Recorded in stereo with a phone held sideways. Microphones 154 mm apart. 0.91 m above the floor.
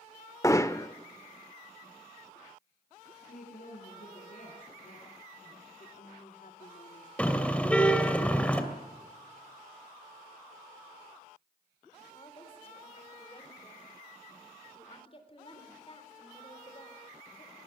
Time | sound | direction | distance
0.4 | hammering | 20° left (ahead or behind) | 0.9 m
3.3 | a woman speaking | 80° left | 8.5 m
5.8 | a woman speaking | 65° left (ahead or behind) | 2.5 m
7.2 | a car horn | 10° left (ahead or behind) | 2.5 m
12.1 | a woman speaking | 40° left (ahead or behind) | 4 m